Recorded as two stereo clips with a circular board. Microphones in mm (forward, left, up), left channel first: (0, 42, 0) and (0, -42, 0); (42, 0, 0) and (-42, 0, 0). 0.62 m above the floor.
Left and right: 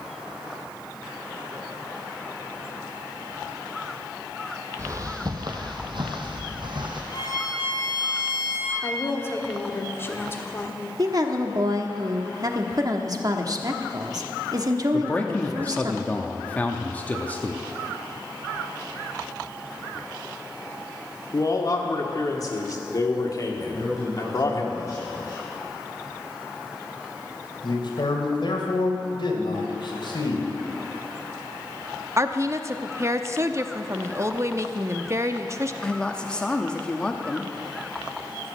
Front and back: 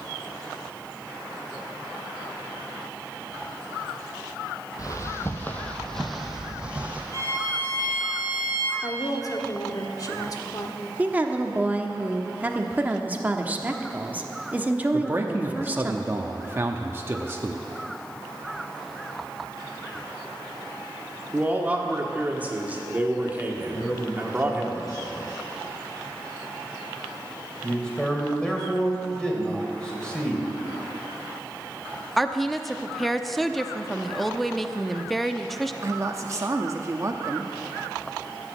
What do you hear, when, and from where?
4.8 s footsteps: 40° right, 1.4 m; by 7.0 s 110° right, 2 m
7.1 s a violin: 55° left, 3 m
8.8 s a woman speaking: 35° left, 1.3 m
11.0 s a woman speaking: 115° right, 1.0 m
14.9 s a man speaking: 145° left, 0.8 m
21.3 s a man speaking: 115° left, 1.6 m
23.7 s a man speaking: 35° left, 4.5 m
27.6 s a man speaking: 80° left, 2.5 m
32.2 s a woman speaking: 85° right, 0.6 m
35.8 s a woman speaking: 160° left, 0.7 m